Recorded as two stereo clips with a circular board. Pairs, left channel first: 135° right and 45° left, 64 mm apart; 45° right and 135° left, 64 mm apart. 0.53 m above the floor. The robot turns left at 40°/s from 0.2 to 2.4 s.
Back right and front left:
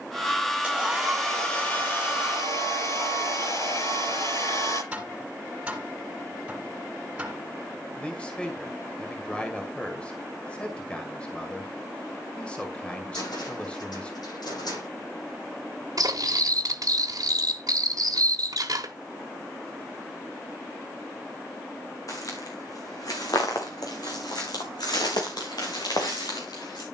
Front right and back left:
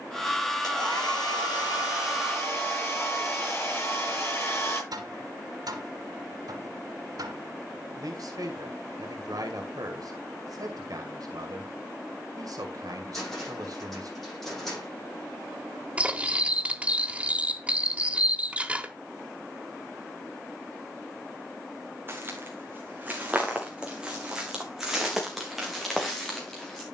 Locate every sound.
0.6 s a hair dryer: 30° right, 7.5 m; by 4.8 s 100° right, 7.5 m
4.9 s tapping: 115° left, 2 m
8.0 s a man speaking: 150° left, 2 m
13.1 s a cupboard door: 130° right, 8 m
16.0 s cutlery clinking: 65° left, 1.2 m
22.1 s footsteps: 170° right, 3 m; by 26.8 s 125° right, 3.5 m